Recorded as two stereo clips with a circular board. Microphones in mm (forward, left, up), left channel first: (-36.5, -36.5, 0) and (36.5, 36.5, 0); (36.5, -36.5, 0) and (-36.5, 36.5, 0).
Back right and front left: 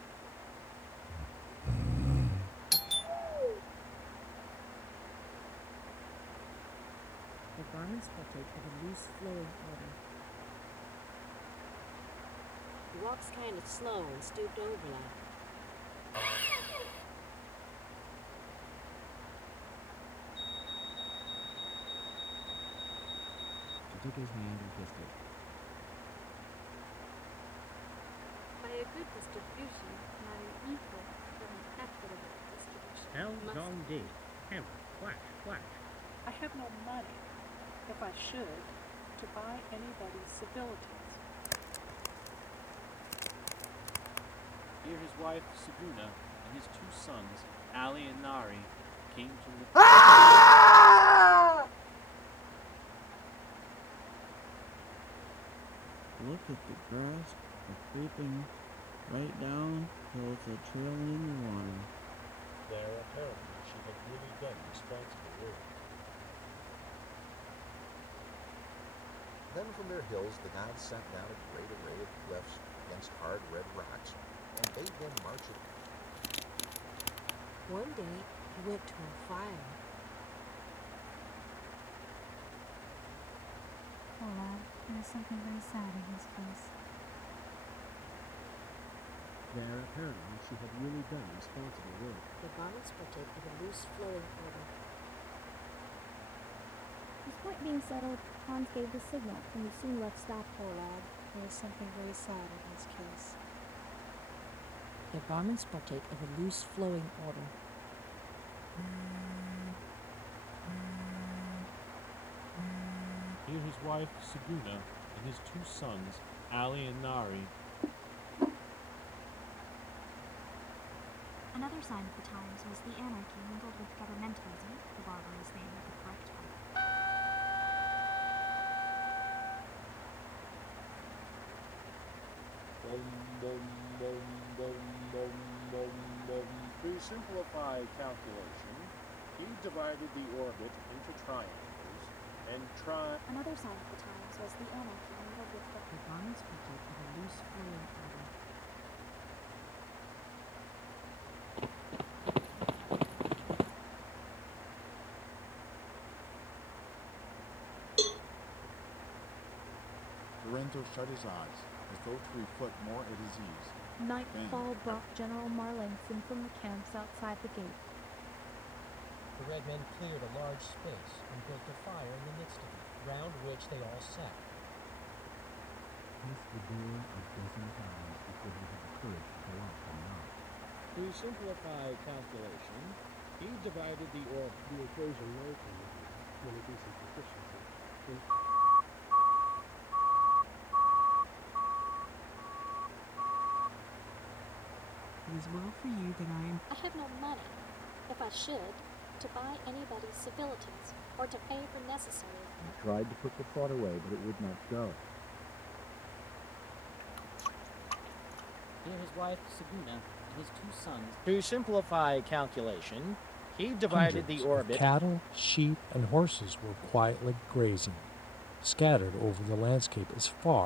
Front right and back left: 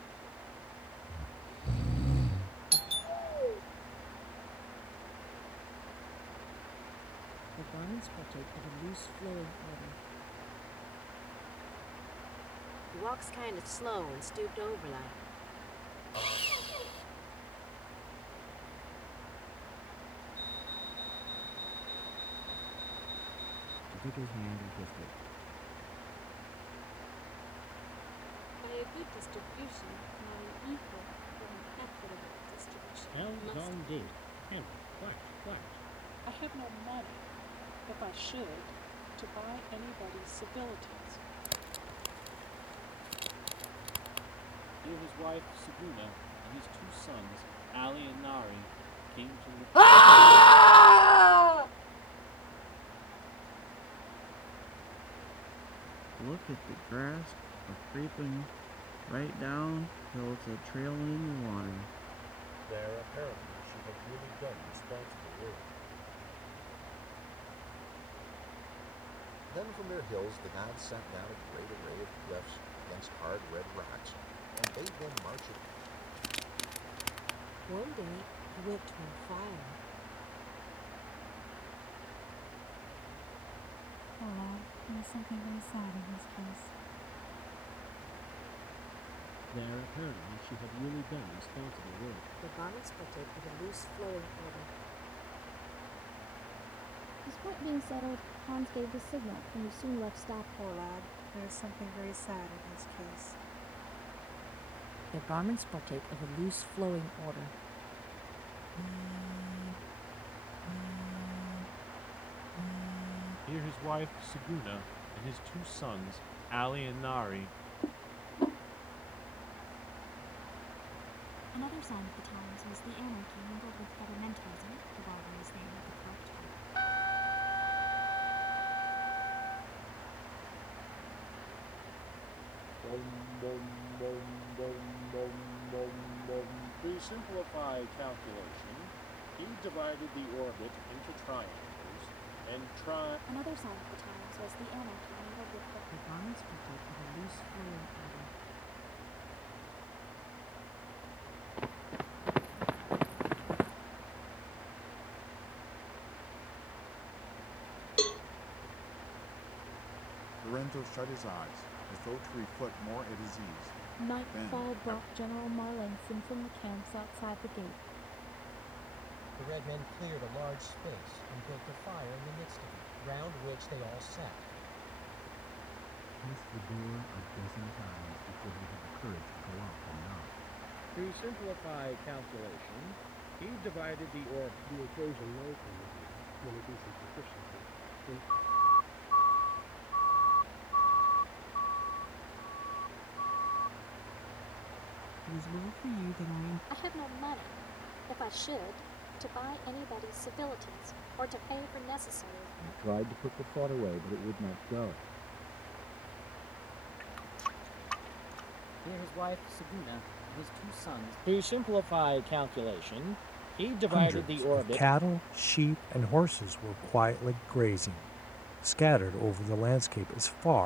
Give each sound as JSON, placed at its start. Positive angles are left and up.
{"t": 1.1, "sound": "snoring", "azimuth_deg": -20}
{"t": 2.7, "sound": "a doorbell", "azimuth_deg": 135}
{"t": 7.6, "sound": "a woman speaking", "azimuth_deg": -65}
{"t": 12.9, "sound": "a woman speaking", "azimuth_deg": 45}
{"t": 16.1, "sound": "sawing", "azimuth_deg": -60}
{"t": 20.4, "sound": "a fire alarm", "azimuth_deg": 25}
{"t": 23.9, "sound": "a man speaking", "azimuth_deg": -150}
{"t": 28.6, "sound": "a woman speaking", "azimuth_deg": -30}
{"t": 33.1, "sound": "a man speaking", "azimuth_deg": -35}
{"t": 36.3, "sound": "a woman speaking", "azimuth_deg": 155}
{"t": 41.5, "sound": "a crack", "azimuth_deg": 160}
{"t": 44.8, "sound": "a man speaking", "azimuth_deg": 135}
{"t": 49.8, "sound": "a scream", "azimuth_deg": -80}
{"t": 56.2, "sound": "a man speaking", "azimuth_deg": 35}
{"t": 62.7, "sound": "a man speaking", "azimuth_deg": -160}
{"t": 69.5, "sound": "a man speaking", "azimuth_deg": 175}
{"t": 74.6, "sound": "a crack", "azimuth_deg": -130}
{"t": 77.7, "sound": "a woman speaking", "azimuth_deg": 140}
{"t": 84.2, "sound": "a woman speaking", "azimuth_deg": -75}
{"t": 89.5, "sound": "a man speaking", "azimuth_deg": -85}
{"t": 92.4, "sound": "a woman speaking", "azimuth_deg": -105}
{"t": 97.3, "sound": "a woman speaking", "azimuth_deg": 105}
{"t": 100.6, "sound": "a woman speaking", "azimuth_deg": 70}
{"t": 105.1, "sound": "a woman speaking", "azimuth_deg": 65}
{"t": 108.8, "sound": "a phone buzzing", "azimuth_deg": -70}
{"t": 113.5, "sound": "a man speaking", "azimuth_deg": -125}
{"t": 117.8, "sound": "dishes clattering", "azimuth_deg": -5}
{"t": 121.5, "sound": "a woman speaking", "azimuth_deg": -55}
{"t": 126.8, "sound": "a trumpet", "azimuth_deg": -90}
{"t": 132.8, "sound": "singing", "azimuth_deg": -100}
{"t": 136.8, "sound": "a man speaking", "azimuth_deg": -85}
{"t": 143.3, "sound": "a woman speaking", "azimuth_deg": 175}
{"t": 145.9, "sound": "a woman speaking", "azimuth_deg": -90}
{"t": 151.6, "sound": "running footsteps", "azimuth_deg": 60}
{"t": 158.0, "sound": "a cowbell", "azimuth_deg": 35}
{"t": 160.4, "sound": "a man speaking", "azimuth_deg": -100}
{"t": 164.0, "sound": "a woman speaking", "azimuth_deg": -35}
{"t": 169.4, "sound": "a man speaking", "azimuth_deg": -175}
{"t": 176.2, "sound": "a man speaking", "azimuth_deg": -105}
{"t": 181.0, "sound": "a man speaking", "azimuth_deg": 30}
{"t": 184.7, "sound": "a man speaking", "azimuth_deg": -120}
{"t": 188.3, "sound": "a siren", "azimuth_deg": -20}
{"t": 195.3, "sound": "a woman speaking", "azimuth_deg": -50}
{"t": 196.7, "sound": "a woman speaking", "azimuth_deg": 5}
{"t": 202.6, "sound": "a man speaking", "azimuth_deg": 165}
{"t": 207.0, "sound": "a running tap", "azimuth_deg": -125}
{"t": 208.8, "sound": "a man speaking", "azimuth_deg": -100}
{"t": 211.3, "sound": "a man speaking", "azimuth_deg": 135}
{"t": 213.9, "sound": "a man speaking", "azimuth_deg": -105}